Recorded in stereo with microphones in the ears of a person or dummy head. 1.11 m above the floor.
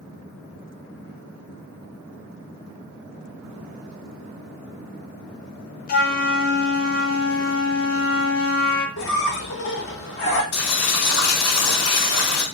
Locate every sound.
5.9 s a flute: 45° left (ahead or behind), 0.6 m
9.0 s a squeak: 65° left (ahead or behind), 2.5 m
10.5 s boiling: 75° left (ahead or behind), 2.5 m